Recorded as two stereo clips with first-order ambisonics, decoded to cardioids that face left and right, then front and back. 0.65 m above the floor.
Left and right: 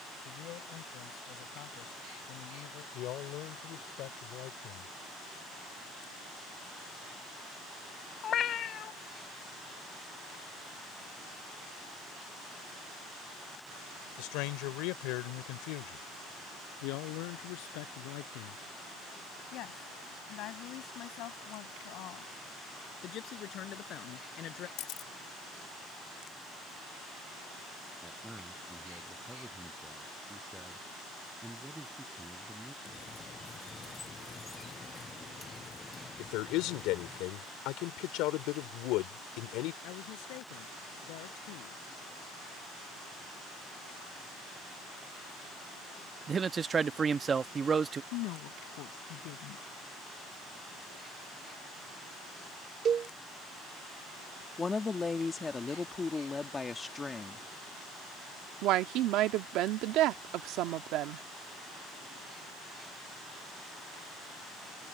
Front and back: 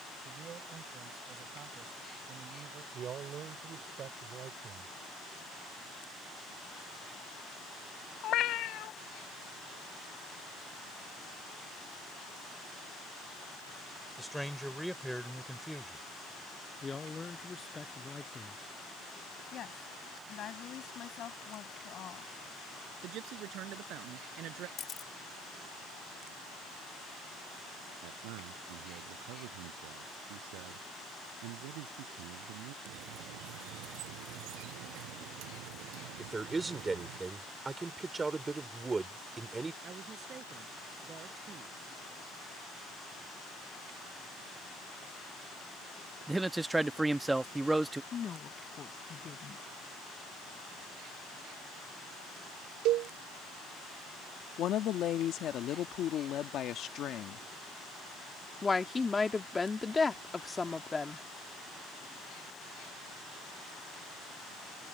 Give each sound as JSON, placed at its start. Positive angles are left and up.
{"t": 0.2, "sound": "a man speaking", "azimuth_deg": 125}
{"t": 2.9, "sound": "a man speaking", "azimuth_deg": 125}
{"t": 8.2, "sound": "a cat meowing", "azimuth_deg": 40}
{"t": 14.2, "sound": "a man speaking", "azimuth_deg": 95}
{"t": 16.8, "sound": "a man speaking", "azimuth_deg": 80}
{"t": 19.5, "sound": "a woman speaking", "azimuth_deg": 55}
{"t": 23.0, "sound": "a man speaking", "azimuth_deg": 140}
{"t": 24.8, "sound": "a camera shutter", "azimuth_deg": 60}
{"t": 28.0, "sound": "a man speaking", "azimuth_deg": -175}
{"t": 32.9, "sound": "a squeak", "azimuth_deg": 165}
{"t": 36.2, "sound": "a man speaking", "azimuth_deg": 105}
{"t": 39.8, "sound": "a woman speaking", "azimuth_deg": 115}
{"t": 46.3, "sound": "a man speaking", "azimuth_deg": -115}
{"t": 48.1, "sound": "a woman speaking", "azimuth_deg": 65}
{"t": 52.9, "sound": "a cowbell", "azimuth_deg": -150}
{"t": 54.6, "sound": "a woman speaking", "azimuth_deg": 20}
{"t": 58.6, "sound": "a woman speaking", "azimuth_deg": -75}